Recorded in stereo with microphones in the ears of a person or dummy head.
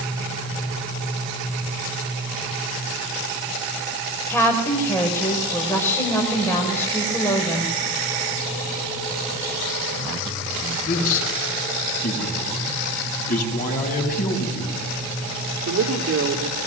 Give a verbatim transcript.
Cabs and carriages were rushing up and down the street below them. This, he went on, is why I am here with you. The little girl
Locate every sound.
4.3 s a woman speaking: 10° left (ahead or behind), 5 m
10.8 s a man speaking: 40° left (ahead or behind), 9.5 m
15.7 s a woman speaking: 60° right (ahead or behind), 2.5 m